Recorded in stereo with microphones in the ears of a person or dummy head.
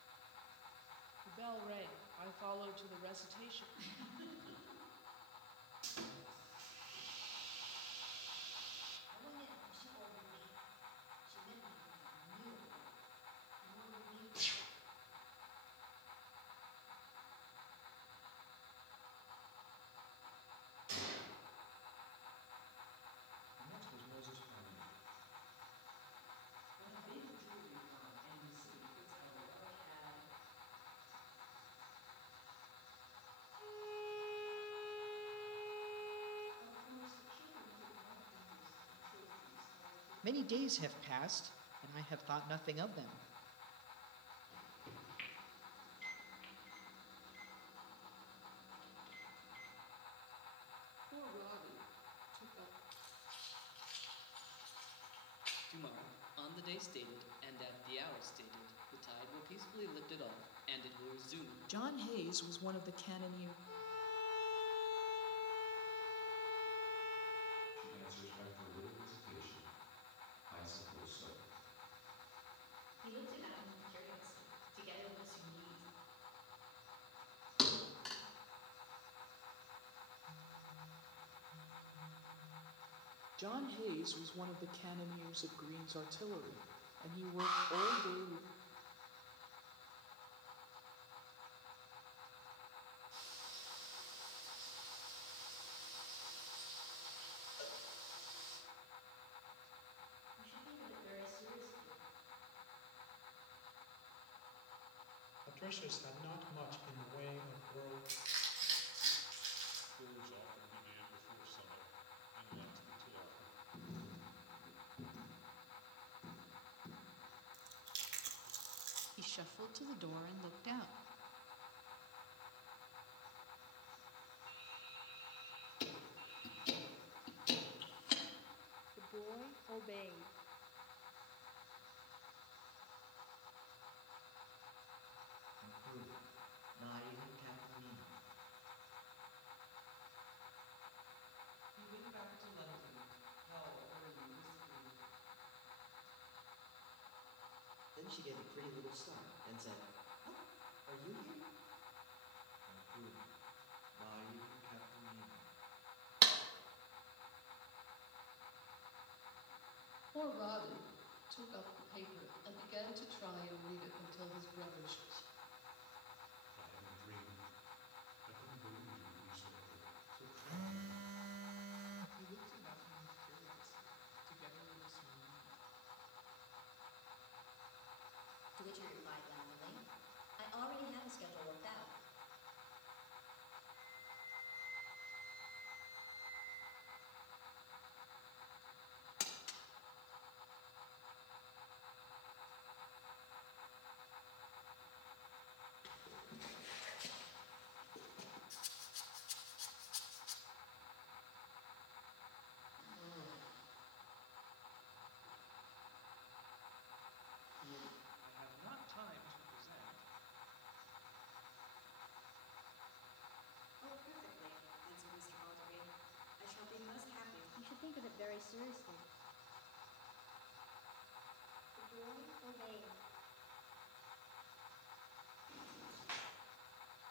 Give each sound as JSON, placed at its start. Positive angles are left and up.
{"t": 1.2, "sound": "a woman speaking", "side_deg": -35, "distance_m": 1.1}
{"t": 3.8, "sound": "a giggle", "side_deg": -80, "distance_m": 5.0}
{"t": 5.8, "sound": "sawing", "side_deg": -80, "distance_m": 1.2}
{"t": 9.1, "sound": "a woman speaking", "side_deg": -35, "distance_m": 3.0}
{"t": 14.3, "sound": "a gunshot", "side_deg": 0, "distance_m": 7.0}
{"t": 20.9, "sound": "a gunshot", "side_deg": -80, "distance_m": 4.0}
{"t": 23.6, "sound": "a man speaking", "side_deg": -70, "distance_m": 2.5}
{"t": 26.8, "sound": "a woman speaking", "side_deg": -60, "distance_m": 6.0}
{"t": 33.6, "sound": "a violin", "side_deg": 10, "distance_m": 4.0}
{"t": 36.6, "sound": "a woman speaking", "side_deg": -30, "distance_m": 7.0}
{"t": 40.2, "sound": "a man speaking", "side_deg": -55, "distance_m": 0.5}
{"t": 44.5, "sound": "a microwave", "side_deg": 0, "distance_m": 5.5}
{"t": 51.1, "sound": "a woman speaking", "side_deg": -45, "distance_m": 1.1}
{"t": 52.9, "sound": "keys jangling", "side_deg": 5, "distance_m": 2.5}
{"t": 55.7, "sound": "a man speaking", "side_deg": 50, "distance_m": 1.2}
{"t": 61.7, "sound": "a woman speaking", "side_deg": 80, "distance_m": 0.8}
{"t": 63.6, "sound": "a violin", "side_deg": 90, "distance_m": 3.0}
{"t": 67.8, "sound": "a man speaking", "side_deg": 15, "distance_m": 6.0}
{"t": 73.0, "sound": "a woman speaking", "side_deg": -50, "distance_m": 5.5}
{"t": 77.6, "sound": "a thud", "side_deg": 5, "distance_m": 1.7}
{"t": 80.3, "sound": "a phone buzzing", "side_deg": 0, "distance_m": 7.0}
{"t": 83.4, "sound": "a woman speaking", "side_deg": -25, "distance_m": 0.8}
{"t": 87.4, "sound": "an alarm", "side_deg": -5, "distance_m": 6.0}
{"t": 93.1, "sound": "frying", "side_deg": -70, "distance_m": 7.5}
{"t": 97.6, "sound": "a cowbell", "side_deg": 80, "distance_m": 1.7}
{"t": 100.4, "sound": "a woman speaking", "side_deg": -50, "distance_m": 6.0}
{"t": 105.5, "sound": "a man speaking", "side_deg": 45, "distance_m": 1.9}
{"t": 108.0, "sound": "crushing", "side_deg": -45, "distance_m": 6.0}
{"t": 109.9, "sound": "a man speaking", "side_deg": -70, "distance_m": 1.9}
{"t": 112.5, "sound": "a dropped coin", "side_deg": 20, "distance_m": 4.5}
{"t": 117.5, "sound": "chewing", "side_deg": -60, "distance_m": 0.8}
{"t": 119.2, "sound": "a woman speaking", "side_deg": -80, "distance_m": 0.7}
{"t": 124.5, "sound": "dripping", "side_deg": -25, "distance_m": 5.0}
{"t": 125.8, "sound": "ticking", "side_deg": 50, "distance_m": 1.5}
{"t": 129.0, "sound": "a woman speaking", "side_deg": 5, "distance_m": 0.5}
{"t": 135.6, "sound": "a man speaking", "side_deg": -75, "distance_m": 1.6}
{"t": 141.8, "sound": "a woman speaking", "side_deg": -85, "distance_m": 6.5}
{"t": 148.0, "sound": "a man speaking", "side_deg": -30, "distance_m": 1.5}
{"t": 152.7, "sound": "a man speaking", "side_deg": -45, "distance_m": 1.6}
{"t": 156.2, "sound": "a clap", "side_deg": -50, "distance_m": 1.1}
{"t": 160.1, "sound": "a woman speaking", "side_deg": 20, "distance_m": 3.0}
{"t": 165.1, "sound": "whispering", "side_deg": 15, "distance_m": 1.6}
{"t": 166.6, "sound": "a man speaking", "side_deg": -80, "distance_m": 4.0}
{"t": 170.4, "sound": "a phone buzzing", "side_deg": -50, "distance_m": 0.6}
{"t": 172.2, "sound": "a woman speaking", "side_deg": 25, "distance_m": 2.5}
{"t": 178.6, "sound": "a woman speaking", "side_deg": 55, "distance_m": 2.0}
{"t": 183.7, "sound": "a flute", "side_deg": -40, "distance_m": 7.0}
{"t": 189.2, "sound": "crumpling", "side_deg": 50, "distance_m": 1.2}
{"t": 195.8, "sound": "footsteps", "side_deg": 15, "distance_m": 1.3}
{"t": 198.5, "sound": "a rattle", "side_deg": 75, "distance_m": 2.0}
{"t": 202.8, "sound": "a cough", "side_deg": 25, "distance_m": 1.8}
{"t": 208.2, "sound": "a man speaking", "side_deg": -70, "distance_m": 1.3}
{"t": 213.8, "sound": "a woman speaking", "side_deg": 70, "distance_m": 3.5}
{"t": 217.6, "sound": "a woman speaking", "side_deg": 45, "distance_m": 0.6}
{"t": 221.8, "sound": "a woman speaking", "side_deg": -5, "distance_m": 3.0}
{"t": 225.5, "sound": "ticking", "side_deg": -15, "distance_m": 6.0}